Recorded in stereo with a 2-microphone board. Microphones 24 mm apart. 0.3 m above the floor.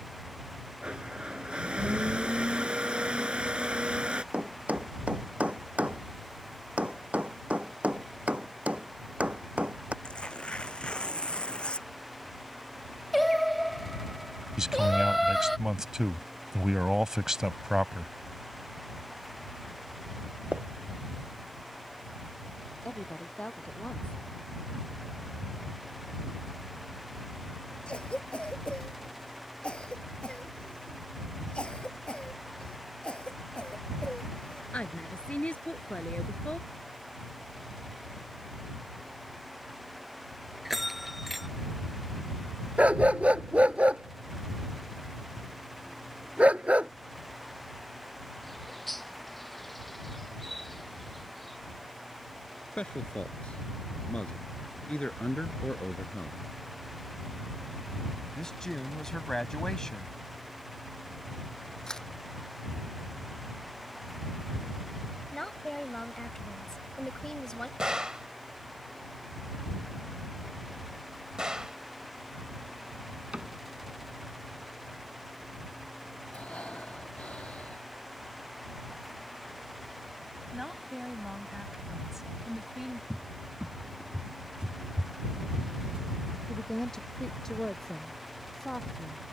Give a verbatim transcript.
He's coming out next month too, and we are all fixed up proper. Everybody felt it at once. I've never seen his portfolio before. Special faults, muzzle, either under or over hung. This June was her graduation. Not very long afterwards, when the Queen was one... Not very long afterwards, when the Queen... He began to creep towards him, softly,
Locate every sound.
0.8 s a blender: 50° right (ahead or behind)
4.3 s a thud: 90° right
10.0 s tearing paper: 45° left (ahead or behind)
13.1 s singing: centre (ahead or behind)
14.6 s a man speaking: 20° right (ahead or behind)
20.5 s a pop: 75° right (ahead or behind)
22.9 s a woman speaking: 85° left
27.9 s a cough: 50° left (ahead or behind)
34.7 s a woman speaking: 65° left (ahead or behind)
40.6 s a bell: 5° right (ahead or behind)
42.8 s a dog barking: 75° right (ahead or behind)
48.4 s a bird: 5° left (ahead or behind)
52.8 s a man speaking: 55° left (ahead or behind)
58.4 s a man speaking: 25° left (ahead or behind)
61.9 s a camera shutter: 30° left (ahead or behind)
65.3 s a woman speaking: 25° left (ahead or behind)
67.8 s a gunshot: 35° right (ahead or behind)
73.3 s a cupboard door: 55° right (ahead or behind)
76.3 s breathing: 65° left (ahead or behind)
80.5 s a woman speaking: 15° right (ahead or behind)
83.1 s a cupboard door: 35° right (ahead or behind)
86.5 s a woman speaking: 20° left (ahead or behind)